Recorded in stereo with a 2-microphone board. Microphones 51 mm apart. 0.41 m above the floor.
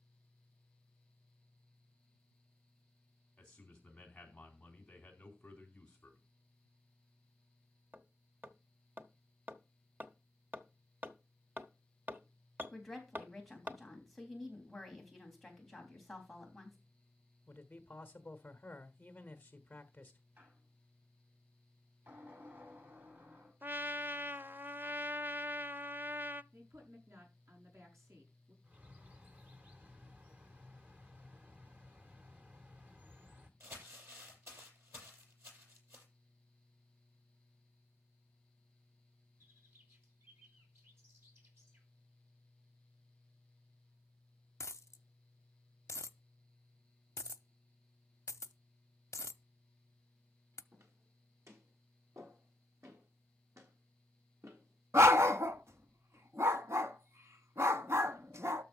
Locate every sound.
3.4 s a man speaking: 20° left (ahead or behind), 4 m
7.9 s hammering: 40° right (ahead or behind), 1.1 m
12.7 s a woman speaking: 5° left (ahead or behind), 3 m
17.5 s a man speaking: 30° left (ahead or behind), 1.5 m
20.4 s a squeak: 50° right (ahead or behind), 6 m
23.6 s a trumpet: 45° right (ahead or behind), 0.5 m
26.5 s a woman speaking: 70° right (ahead or behind), 5 m
28.6 s a bird: 35° right (ahead or behind), 1.9 m
33.6 s crumpling: 60° right (ahead or behind), 7 m
39.4 s a bird: 60° right (ahead or behind), 4 m
44.6 s a dropped coin: 80° left, 0.5 m
50.7 s footsteps: 70° right (ahead or behind), 7 m
54.9 s a dog barking: 65° right (ahead or behind), 1.0 m